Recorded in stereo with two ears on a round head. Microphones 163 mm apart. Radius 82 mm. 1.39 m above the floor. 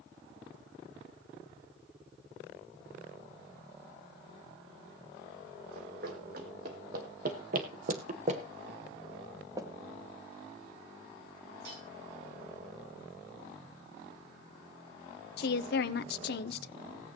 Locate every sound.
5.8 s running footsteps: 55° right (ahead or behind), 3 m; by 9.7 s 20° right (ahead or behind), 1.6 m
11.7 s cutlery clinking: 60° right (ahead or behind), 8.5 m
15.4 s a woman speaking: 60° left (ahead or behind), 0.8 m